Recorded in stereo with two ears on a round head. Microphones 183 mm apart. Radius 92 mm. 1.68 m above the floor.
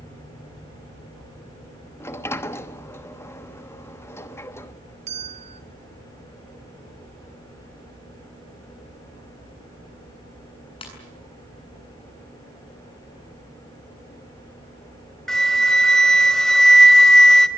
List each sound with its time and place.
2.0 s a sliding door: 10° left (ahead or behind), 1.1 m
5.1 s a bell: 35° right (ahead or behind), 1.3 m
10.8 s a ringtone: 25° left (ahead or behind), 8.5 m
15.3 s a flute: 5° left (ahead or behind), 1.2 m